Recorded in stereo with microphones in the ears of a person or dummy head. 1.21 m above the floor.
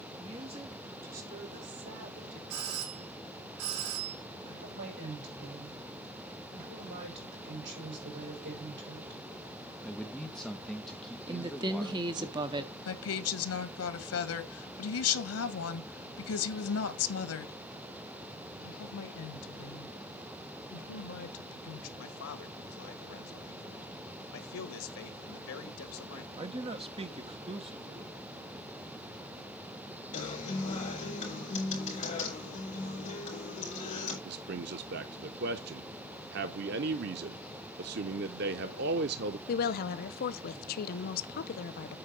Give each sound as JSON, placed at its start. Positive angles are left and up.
{"t": 0.2, "sound": "a woman speaking", "side_deg": -20, "distance_m": 3.0}
{"t": 2.5, "sound": "a doorbell", "side_deg": -60, "distance_m": 3.0}
{"t": 4.4, "sound": "a woman speaking", "side_deg": -60, "distance_m": 6.0}
{"t": 9.8, "sound": "a man speaking", "side_deg": 0, "distance_m": 0.8}
{"t": 11.3, "sound": "a woman speaking", "side_deg": -20, "distance_m": 0.6}
{"t": 12.8, "sound": "a woman speaking", "side_deg": 75, "distance_m": 1.4}
{"t": 18.6, "sound": "a woman speaking", "side_deg": 80, "distance_m": 1.2}
{"t": 22.0, "sound": "a man speaking", "side_deg": 80, "distance_m": 1.5}
{"t": 26.4, "sound": "a man speaking", "side_deg": -30, "distance_m": 0.9}
{"t": 30.1, "sound": "a guitar", "side_deg": 35, "distance_m": 4.5}
{"t": 34.2, "sound": "a man speaking", "side_deg": -50, "distance_m": 0.6}
{"t": 39.5, "sound": "a woman speaking", "side_deg": 45, "distance_m": 0.7}